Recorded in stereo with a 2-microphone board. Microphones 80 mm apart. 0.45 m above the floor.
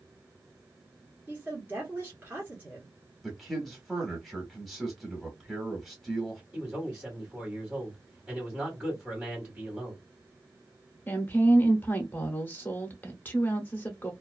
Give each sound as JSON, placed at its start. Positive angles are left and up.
{"t": 1.3, "sound": "a woman speaking", "side_deg": -25, "distance_m": 1.1}
{"t": 3.2, "sound": "a man speaking", "side_deg": 0, "distance_m": 0.9}
{"t": 6.5, "sound": "a man speaking", "side_deg": -20, "distance_m": 1.7}
{"t": 11.1, "sound": "a woman speaking", "side_deg": 25, "distance_m": 0.8}